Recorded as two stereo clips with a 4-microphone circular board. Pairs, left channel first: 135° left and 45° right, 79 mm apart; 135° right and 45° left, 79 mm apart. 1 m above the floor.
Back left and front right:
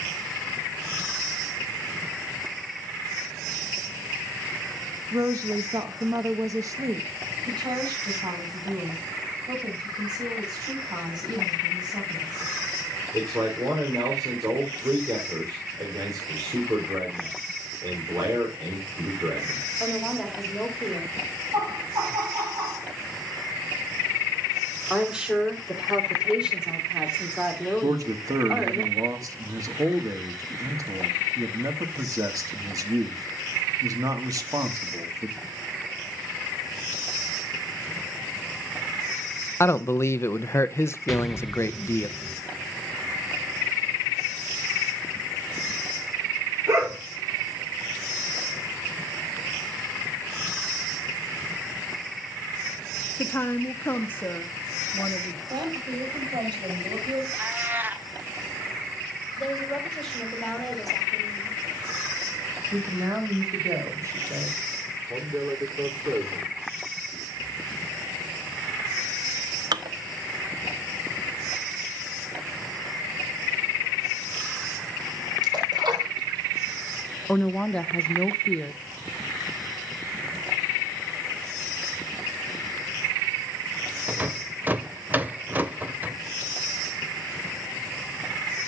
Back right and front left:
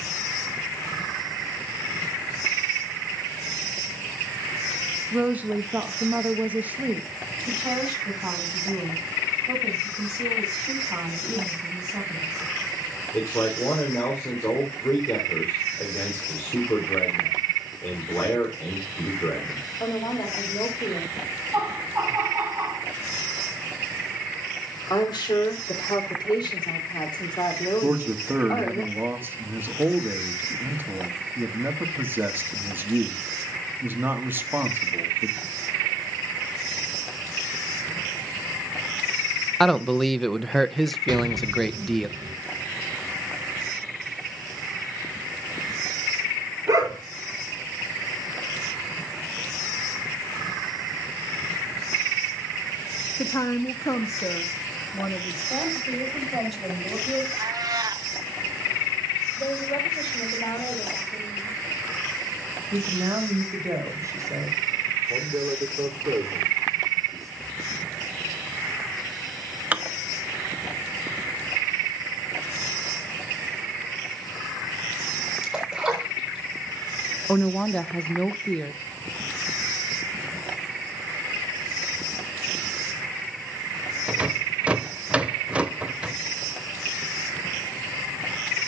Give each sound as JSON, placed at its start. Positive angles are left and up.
{"t": 5.1, "sound": "a woman speaking", "azimuth_deg": -20, "distance_m": 1.1}
{"t": 7.5, "sound": "a woman speaking", "azimuth_deg": -25, "distance_m": 7.0}
{"t": 13.1, "sound": "a man speaking", "azimuth_deg": -85, "distance_m": 3.5}
{"t": 19.8, "sound": "a woman speaking", "azimuth_deg": -135, "distance_m": 3.0}
{"t": 21.5, "sound": "laughter", "azimuth_deg": -10, "distance_m": 8.0}
{"t": 24.9, "sound": "a woman speaking", "azimuth_deg": -125, "distance_m": 3.0}
{"t": 27.8, "sound": "a man speaking", "azimuth_deg": -15, "distance_m": 1.6}
{"t": 39.6, "sound": "a man speaking", "azimuth_deg": 140, "distance_m": 0.5}
{"t": 41.1, "sound": "an explosion", "azimuth_deg": 40, "distance_m": 0.8}
{"t": 46.7, "sound": "a dog barking", "azimuth_deg": 0, "distance_m": 8.0}
{"t": 53.2, "sound": "a woman speaking", "azimuth_deg": -170, "distance_m": 1.4}
{"t": 55.5, "sound": "a woman speaking", "azimuth_deg": -40, "distance_m": 6.5}
{"t": 57.4, "sound": "a cat meowing", "azimuth_deg": 15, "distance_m": 1.0}
{"t": 59.4, "sound": "a woman speaking", "azimuth_deg": -140, "distance_m": 5.0}
{"t": 62.7, "sound": "a woman speaking", "azimuth_deg": 0, "distance_m": 5.0}
{"t": 65.1, "sound": "a man speaking", "azimuth_deg": 5, "distance_m": 3.0}
{"t": 69.7, "sound": "dishes clattering", "azimuth_deg": -25, "distance_m": 0.8}
{"t": 75.4, "sound": "a splash", "azimuth_deg": -35, "distance_m": 4.0}
{"t": 77.3, "sound": "a woman speaking", "azimuth_deg": 180, "distance_m": 0.6}
{"t": 84.1, "sound": "a rattle", "azimuth_deg": -10, "distance_m": 0.8}